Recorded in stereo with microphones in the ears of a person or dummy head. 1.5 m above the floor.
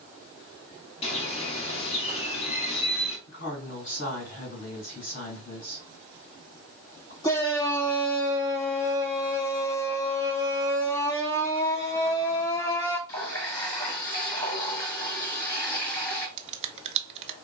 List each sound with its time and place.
1.0 s a bird: 35° left (ahead or behind), 0.9 m
3.3 s a woman speaking: 50° left (ahead or behind), 2.5 m
7.2 s a shout: 15° left (ahead or behind), 0.6 m
13.1 s a running tap: 20° left (ahead or behind), 1.3 m
16.4 s a finger snap: 35° right (ahead or behind), 0.5 m